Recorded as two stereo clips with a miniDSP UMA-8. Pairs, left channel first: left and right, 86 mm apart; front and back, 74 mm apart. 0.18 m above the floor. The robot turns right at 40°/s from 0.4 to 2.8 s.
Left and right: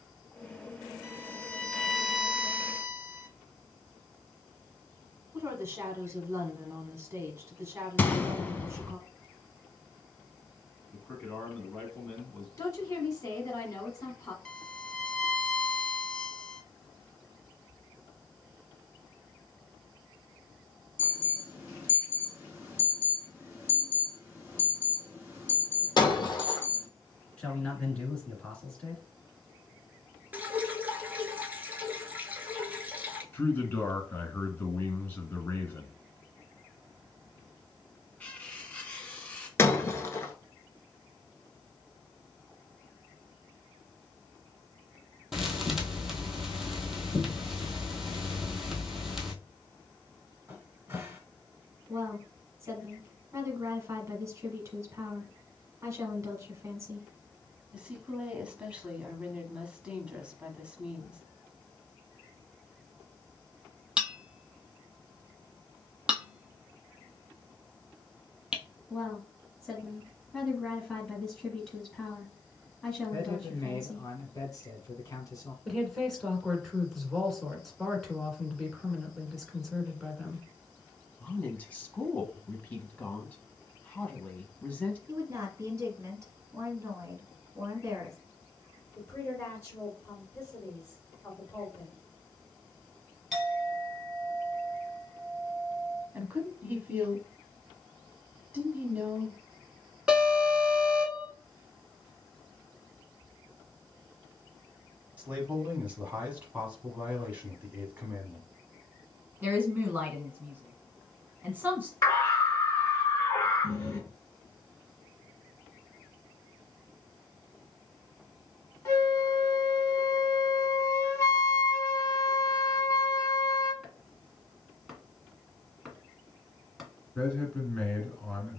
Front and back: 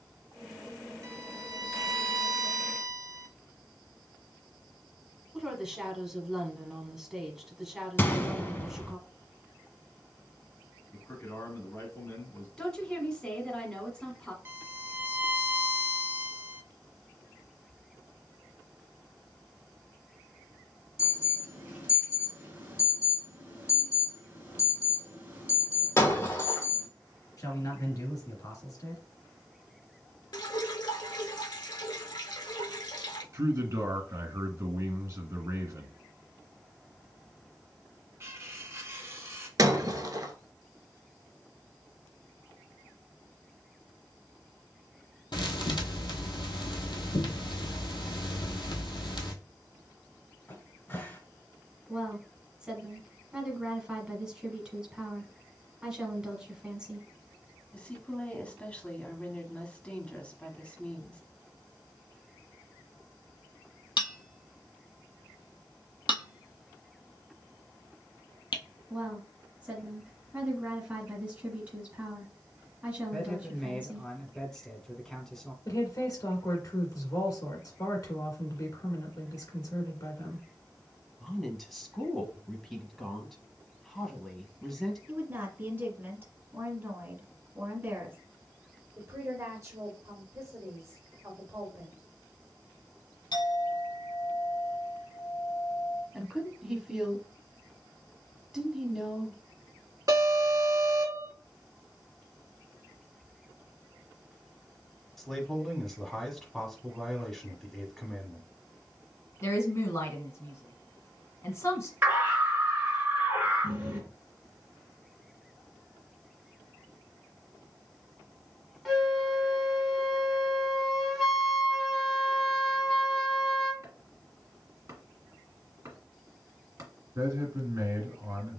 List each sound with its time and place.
1.0 s a violin: 145° left, 0.8 m; by 3.3 s 145° right, 0.8 m
5.3 s a woman speaking: 100° right, 1.1 m
8.0 s a gunshot: 40° left, 0.7 m
10.9 s a man speaking: 15° left, 1.9 m
12.6 s a woman speaking: 75° left, 1.5 m
14.4 s a violin: 160° left, 0.9 m
21.0 s an alarm: 140° right, 2.5 m
26.0 s breaking glass: 55° left, 1.3 m
27.4 s a man speaking: 15° left, 2 m
30.3 s dripping: 20° right, 0.7 m
33.3 s a man speaking: 150° left, 2.5 m
38.2 s cutlery clinking: 155° left, 1.1 m
39.6 s breaking glass: 150° left, 0.7 m
45.3 s a thud: 5° right, 1.1 m
50.5 s a cupboard door: 40° right, 1.3 m
51.9 s a woman speaking: 110° right, 1.3 m
57.7 s a woman speaking: 35° right, 1.1 m
64.0 s a bell: 10° right, 0.8 m
68.9 s a woman speaking: 165° left, 1.4 m
73.1 s a man speaking: 80° left, 1.5 m
75.7 s a woman speaking: straight ahead, 2 m
81.2 s a woman speaking: 80° left, 1.0 m
85.1 s a woman speaking: 135° right, 1.6 m
89.0 s a woman speaking: 155° left, 2 m
93.3 s a clink: 5° right, 1.9 m
96.1 s a woman speaking: 110° right, 1.1 m
100.1 s an alarm: 165° right, 1.4 m
105.2 s a man speaking: 80° right, 1.1 m
109.4 s a woman speaking: 30° right, 1.7 m
112.0 s a scream: 135° left, 1.7 m
118.8 s a flute: 90° left, 1.6 m
123.8 s chopping: 175° right, 1.4 m
127.2 s a man speaking: 165° left, 2 m